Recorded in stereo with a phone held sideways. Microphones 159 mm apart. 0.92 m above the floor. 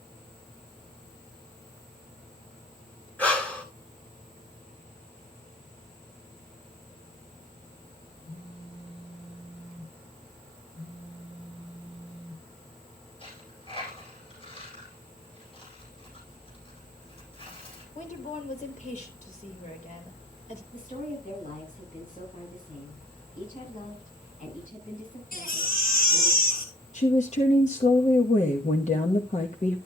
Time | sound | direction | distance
3.2 | breathing | 10° left (ahead or behind) | 3.5 m
8.2 | a phone buzzing | 35° left (ahead or behind) | 8.5 m
13.2 | a dropped coin | 35° left (ahead or behind) | 9 m
17.9 | a woman speaking | 50° left (ahead or behind) | 3.5 m
20.7 | a woman speaking | 55° left (ahead or behind) | 7.5 m
25.3 | a baby crying | 70° left (ahead or behind) | 4.5 m
26.9 | a woman speaking | 50° left (ahead or behind) | 1.1 m